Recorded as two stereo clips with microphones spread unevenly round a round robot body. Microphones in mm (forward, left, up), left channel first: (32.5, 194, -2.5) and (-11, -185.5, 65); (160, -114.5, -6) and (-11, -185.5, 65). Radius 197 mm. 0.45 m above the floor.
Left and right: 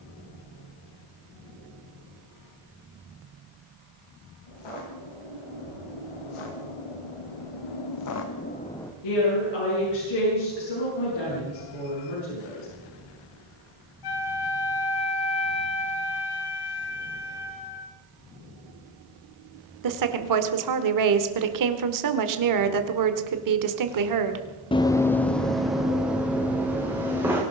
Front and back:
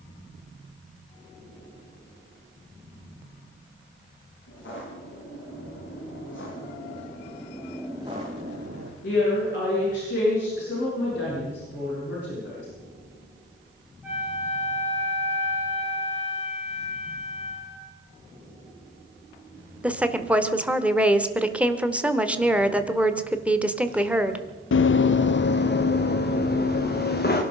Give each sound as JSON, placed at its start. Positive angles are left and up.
{"t": 4.5, "sound": "footsteps", "azimuth_deg": 65, "distance_m": 6.0}
{"t": 9.0, "sound": "a woman speaking", "azimuth_deg": 75, "distance_m": 7.0}
{"t": 14.0, "sound": "a flute", "azimuth_deg": 115, "distance_m": 2.5}
{"t": 19.8, "sound": "a woman speaking", "azimuth_deg": -60, "distance_m": 1.7}
{"t": 24.7, "sound": "running footsteps", "azimuth_deg": 0, "distance_m": 0.8}